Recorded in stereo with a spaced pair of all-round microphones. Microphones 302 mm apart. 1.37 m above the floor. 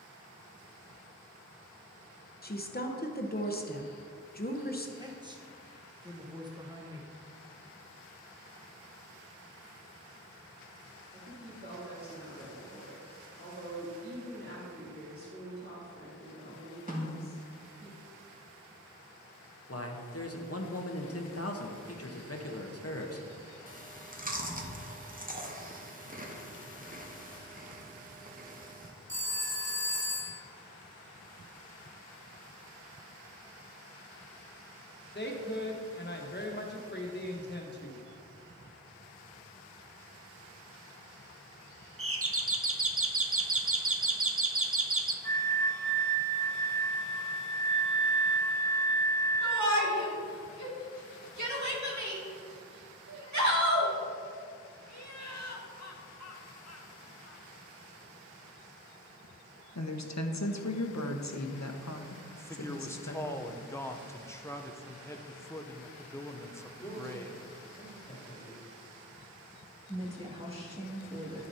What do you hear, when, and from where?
2.4 s a woman speaking: 30° left (ahead or behind), 0.8 m
5.0 s a man speaking: 15° right (ahead or behind), 1.1 m
11.1 s a woman speaking: 50° right (ahead or behind), 2.5 m
16.9 s a snare drum: 25° right (ahead or behind), 2 m
19.7 s a man speaking: 50° left (ahead or behind), 1.0 m
23.7 s chewing: 30° right (ahead or behind), 0.8 m
29.1 s a phone ringing: 35° right (ahead or behind), 1.1 m
35.1 s a woman speaking: 35° left (ahead or behind), 1.2 m
42.0 s a doorbell: 45° right (ahead or behind), 0.6 m
45.2 s a flute: 75° right (ahead or behind), 3 m
49.4 s a shout: 65° right (ahead or behind), 2 m
54.9 s laughter: 60° left (ahead or behind), 1.0 m
59.8 s a woman speaking: 60° left (ahead or behind), 0.8 m
62.3 s a man speaking: 10° left (ahead or behind), 0.6 m
66.8 s a man speaking: 20° left (ahead or behind), 2.5 m
69.9 s a woman speaking: 20° right (ahead or behind), 2 m